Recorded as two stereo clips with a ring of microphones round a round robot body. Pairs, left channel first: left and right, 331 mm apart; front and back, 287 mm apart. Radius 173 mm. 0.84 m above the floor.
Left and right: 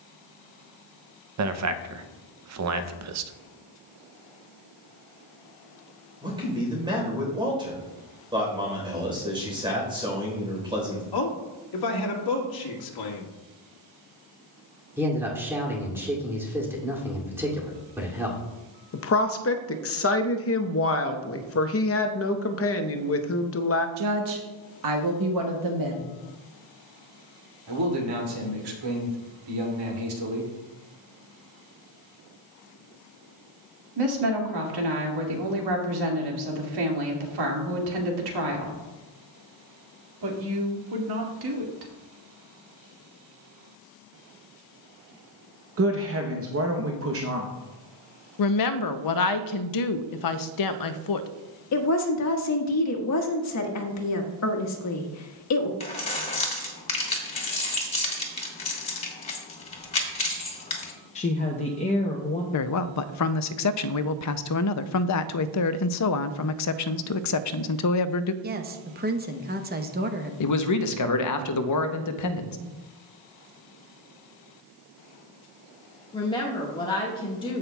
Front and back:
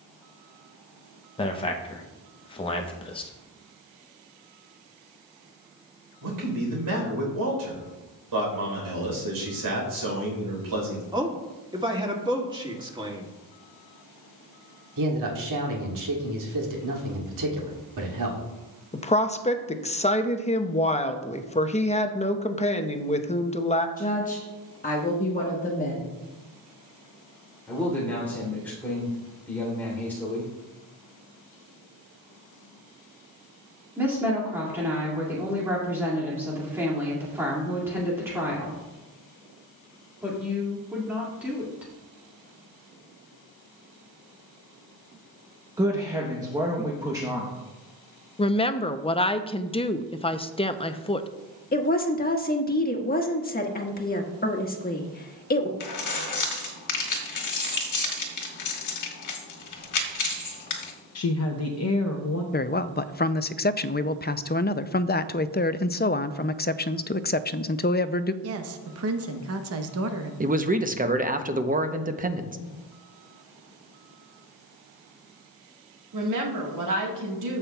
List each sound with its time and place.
1.4 s a man speaking: 70° right, 0.7 m
6.2 s a man speaking: 165° right, 3.5 m
11.1 s a man speaking: 105° left, 1.9 m
15.0 s a man speaking: 175° right, 2.5 m
18.9 s a woman speaking: 60° left, 0.9 m
24.0 s a woman speaking: 65° right, 1.0 m
27.7 s a man speaking: 85° right, 2.5 m
34.0 s a woman speaking: 95° right, 2 m
40.2 s a woman speaking: 95° right, 2 m
45.8 s a woman speaking: 105° right, 0.8 m
48.4 s a woman speaking: 70° left, 0.6 m
51.7 s a woman speaking: 55° left, 1.4 m
55.8 s keys jangling: 20° left, 1.7 m
61.1 s a woman speaking: 25° left, 0.8 m
62.5 s a man speaking: 55° left, 0.5 m
68.4 s a woman speaking: 150° right, 0.9 m
70.4 s a man speaking: 120° left, 0.8 m
76.1 s a woman speaking: 165° left, 1.5 m